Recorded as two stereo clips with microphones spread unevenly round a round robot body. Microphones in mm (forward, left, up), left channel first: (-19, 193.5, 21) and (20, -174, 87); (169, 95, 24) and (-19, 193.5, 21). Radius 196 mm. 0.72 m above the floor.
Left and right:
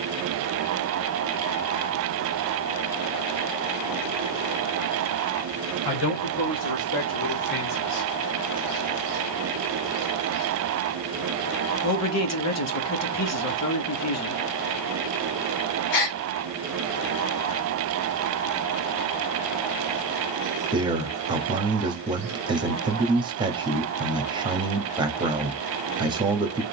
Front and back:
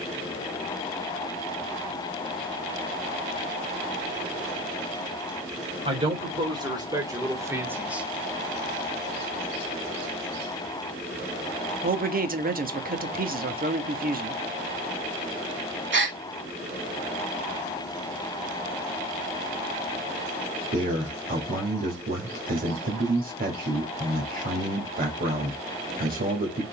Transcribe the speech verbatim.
I don't propose to respect your little fancies. Whole brigades and regiments were cut to pieces or thrown in confusion. There, outlined as black as an ebony statue on that shining background, I saw the picture.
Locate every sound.
5.8 s a man speaking: 85° left, 2.5 m; by 8.1 s 65° left, 1.4 m
11.8 s a man speaking: 115° left, 1.2 m
15.9 s a gasp: 115° left, 2.5 m
20.7 s a man speaking: 165° right, 1.5 m